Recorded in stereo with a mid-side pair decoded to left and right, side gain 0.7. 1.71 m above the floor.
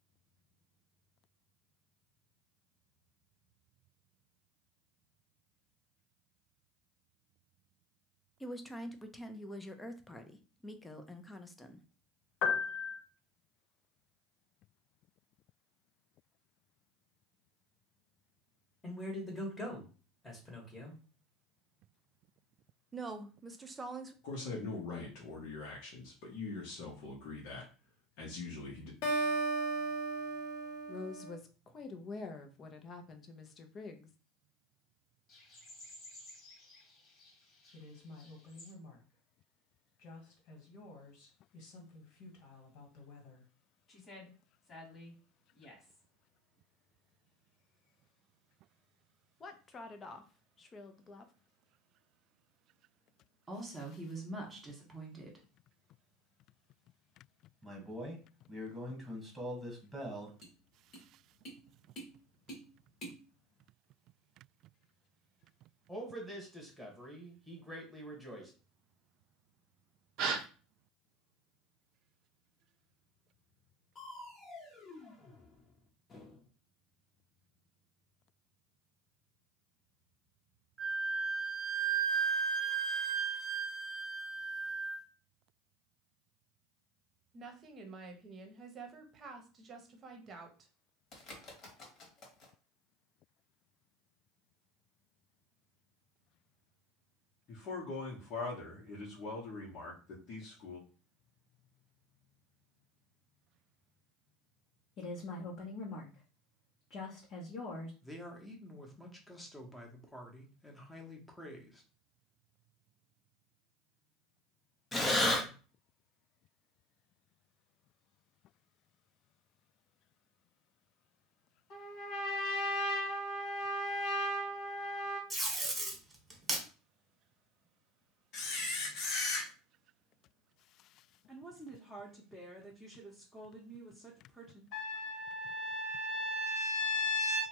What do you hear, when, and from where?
8.4 s a woman speaking: 10° left, 0.5 m
12.4 s a piano: 55° left, 0.6 m
18.8 s a man speaking: 15° left, 1.1 m
22.9 s a woman speaking: 15° right, 0.6 m
24.2 s a man speaking: 65° left, 0.8 m
29.0 s a guitar: 70° left, 1.1 m
30.9 s a woman speaking: 35° left, 0.6 m
35.3 s a bird: 50° left, 1.4 m
37.7 s a woman speaking: 65° left, 1.5 m
43.9 s a woman speaking: 40° left, 1.3 m
49.4 s a woman speaking: 30° left, 0.6 m
53.5 s a woman speaking: 20° right, 1.2 m
57.6 s a man speaking: 10° right, 1.4 m
60.4 s tapping: 40° left, 1.1 m
65.9 s a man speaking: straight ahead, 1.4 m
70.2 s a gasp: 60° right, 0.7 m
74.0 s crushing: 30° left, 0.9 m
80.8 s a flute: 15° right, 1.1 m
87.3 s a woman speaking: 35° right, 0.9 m
91.1 s a bird: 45° left, 1.3 m
97.5 s a man speaking: 50° left, 1.0 m
105.0 s a woman speaking: 50° left, 0.9 m
108.0 s a man speaking: 5° left, 0.9 m
114.9 s breathing: 20° left, 0.7 m
121.7 s a trumpet: 50° left, 1.5 m
125.3 s tape being pulled: 15° right, 1.3 m
128.3 s a camera shutter: 55° left, 0.9 m
131.3 s a woman speaking: straight ahead, 0.9 m
134.7 s a trumpet: 60° left, 1.4 m